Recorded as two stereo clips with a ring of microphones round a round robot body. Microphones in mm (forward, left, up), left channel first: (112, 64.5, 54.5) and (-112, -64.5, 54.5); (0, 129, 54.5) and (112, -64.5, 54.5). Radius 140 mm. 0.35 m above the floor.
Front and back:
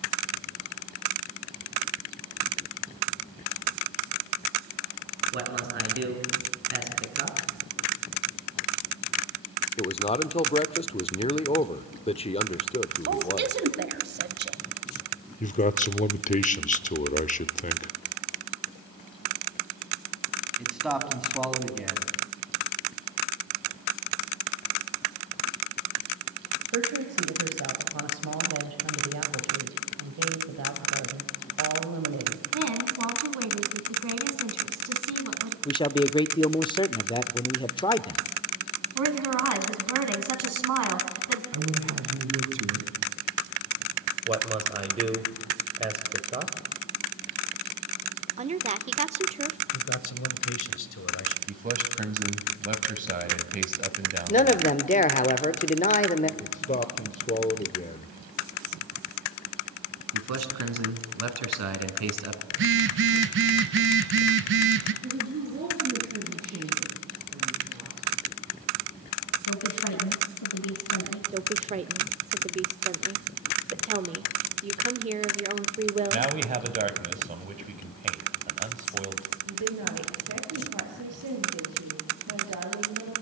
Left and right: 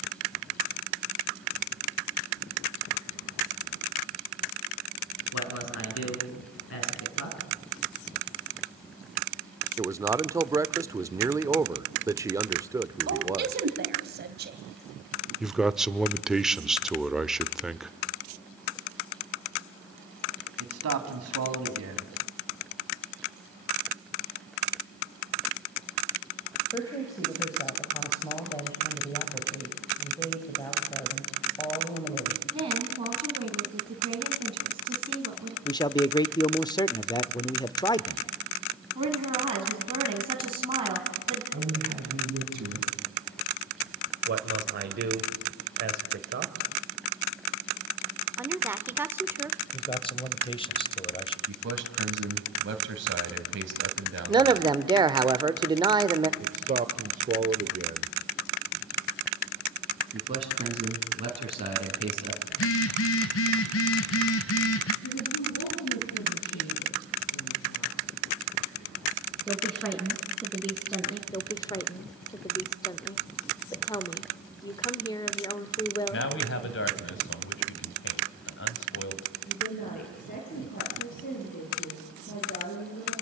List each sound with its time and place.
5.3 s a man speaking: 155° left, 5 m
9.8 s a man speaking: straight ahead, 0.8 m
13.1 s a woman speaking: 105° right, 2.5 m
15.4 s a man speaking: 25° left, 0.9 m
20.6 s a man speaking: 65° right, 3 m
26.7 s a woman speaking: 165° right, 2.5 m
32.5 s a woman speaking: 130° right, 4 m
35.6 s a man speaking: 75° left, 0.8 m
39.0 s a woman speaking: 130° right, 3.5 m
41.5 s a man speaking: 110° right, 4.5 m
44.3 s a man speaking: 90° right, 2 m
48.4 s a woman speaking: 130° right, 0.9 m
49.7 s a man speaking: 55° left, 1.7 m
51.5 s a man speaking: 95° right, 2.5 m
54.3 s a man speaking: 5° right, 1.3 m
56.4 s a man speaking: 20° right, 1.1 m
60.1 s a man speaking: 130° right, 3.5 m
62.5 s a phone buzzing: 165° left, 1.3 m
65.0 s a woman speaking: 155° left, 5.5 m
69.5 s a woman speaking: 30° left, 4 m
71.3 s a woman speaking: 175° left, 0.9 m
76.1 s a man speaking: 150° left, 2.5 m
79.5 s a woman speaking: straight behind, 7.5 m